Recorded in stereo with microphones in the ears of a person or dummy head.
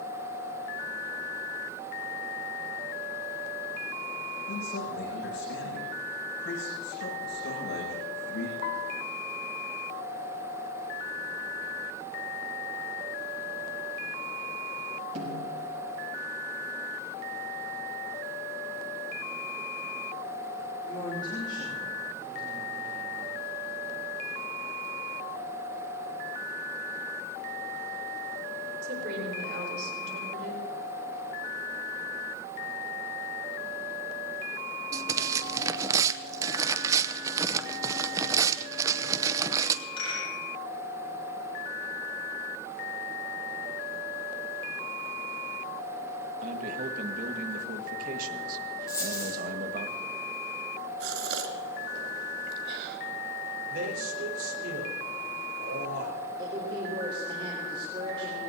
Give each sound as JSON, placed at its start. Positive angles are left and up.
{"t": 4.5, "sound": "a man speaking", "side_deg": 65, "distance_m": 8.0}
{"t": 8.6, "sound": "a piano", "side_deg": 60, "distance_m": 1.1}
{"t": 15.2, "sound": "a snare drum", "side_deg": -35, "distance_m": 8.5}
{"t": 20.9, "sound": "a woman speaking", "side_deg": 25, "distance_m": 3.5}
{"t": 28.8, "sound": "a woman speaking", "side_deg": -60, "distance_m": 5.0}
{"t": 34.9, "sound": "tearing paper", "side_deg": -15, "distance_m": 0.7}
{"t": 40.0, "sound": "a rattle", "side_deg": 35, "distance_m": 6.5}
{"t": 46.4, "sound": "a man speaking", "side_deg": -50, "distance_m": 1.6}
{"t": 48.9, "sound": "a dropped coin", "side_deg": 25, "distance_m": 7.0}
{"t": 51.0, "sound": "a gasp", "side_deg": -70, "distance_m": 1.7}
{"t": 53.7, "sound": "a man speaking", "side_deg": -85, "distance_m": 4.5}
{"t": 56.4, "sound": "a woman speaking", "side_deg": -25, "distance_m": 3.5}